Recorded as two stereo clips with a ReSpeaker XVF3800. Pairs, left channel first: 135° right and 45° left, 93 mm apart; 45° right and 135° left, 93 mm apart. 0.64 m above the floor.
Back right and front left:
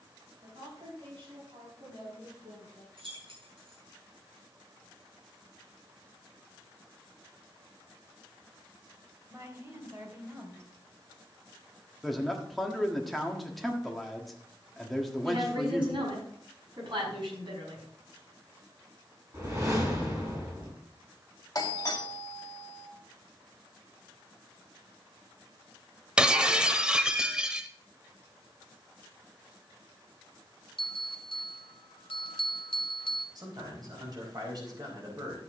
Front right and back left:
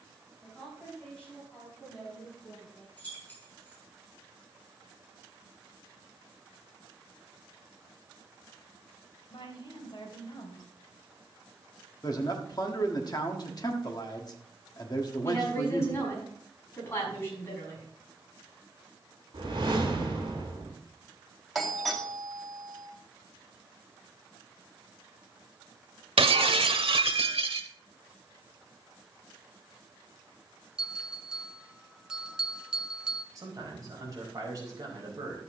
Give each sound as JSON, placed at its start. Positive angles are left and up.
{"t": 0.4, "sound": "a woman speaking", "azimuth_deg": 30, "distance_m": 4.5}
{"t": 3.0, "sound": "keys jangling", "azimuth_deg": 30, "distance_m": 5.0}
{"t": 9.3, "sound": "a woman speaking", "azimuth_deg": -15, "distance_m": 3.0}
{"t": 12.0, "sound": "a man speaking", "azimuth_deg": -45, "distance_m": 1.6}
{"t": 15.2, "sound": "a woman speaking", "azimuth_deg": 15, "distance_m": 6.0}
{"t": 19.3, "sound": "a whoosh", "azimuth_deg": 100, "distance_m": 5.5}
{"t": 21.6, "sound": "a doorbell", "azimuth_deg": -135, "distance_m": 1.9}
{"t": 26.2, "sound": "breaking glass", "azimuth_deg": 125, "distance_m": 0.9}
{"t": 30.8, "sound": "a bell", "azimuth_deg": -145, "distance_m": 1.3}
{"t": 33.4, "sound": "a man speaking", "azimuth_deg": 85, "distance_m": 4.5}